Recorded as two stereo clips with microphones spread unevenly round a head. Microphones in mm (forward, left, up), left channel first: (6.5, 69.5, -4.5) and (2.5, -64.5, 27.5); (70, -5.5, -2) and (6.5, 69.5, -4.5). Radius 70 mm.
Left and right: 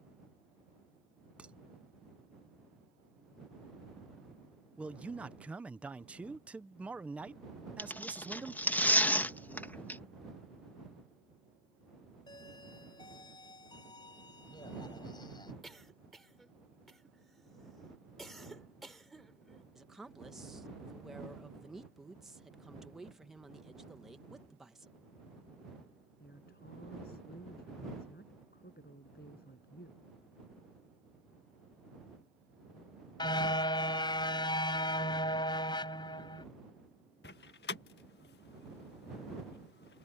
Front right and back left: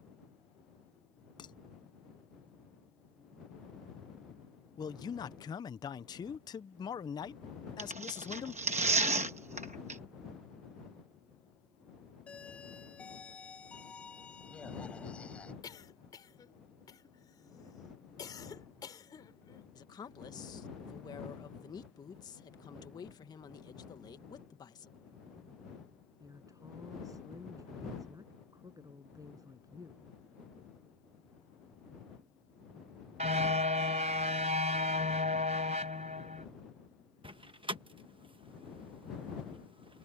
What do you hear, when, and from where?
1.4 s dishes clattering: 10° right
4.8 s a man speaking: 5° right
7.8 s tearing paper: 170° left
12.3 s a doorbell: 30° left
15.6 s a cough: 5° right
19.8 s a woman speaking: 5° right
26.2 s a woman speaking: 75° left
33.2 s a car horn: 150° left
37.2 s a door slam: 100° left